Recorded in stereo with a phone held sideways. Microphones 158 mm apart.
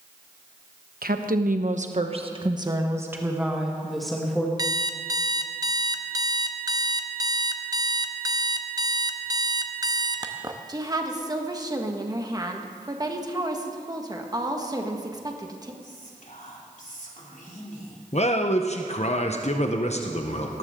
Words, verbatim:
Captain Nemo's first concern was to revive this unfortunate... She had a silver shilling in her hand, for Betty Towers had told her all servants expected to take. Stop screaming. Well, if she cries, give her the rest of the milk.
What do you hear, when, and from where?
1.0 s a woman speaking: 75° right (ahead or behind), 1.1 m; by 4.5 s 5° left (ahead or behind), 1.8 m
4.6 s an alarm clock: 25° right (ahead or behind), 0.8 m
10.7 s a woman speaking: 25° right (ahead or behind), 1.5 m
15.8 s whispering: 55° left (ahead or behind), 3 m
18.1 s a man speaking: 45° left (ahead or behind), 0.9 m